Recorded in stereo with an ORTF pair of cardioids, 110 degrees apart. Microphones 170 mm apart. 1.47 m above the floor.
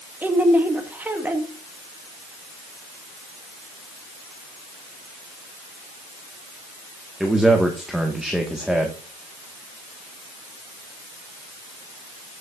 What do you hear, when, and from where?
0.2 s a woman speaking: 10° right, 2.5 m
7.2 s a man speaking: 5° right, 1.6 m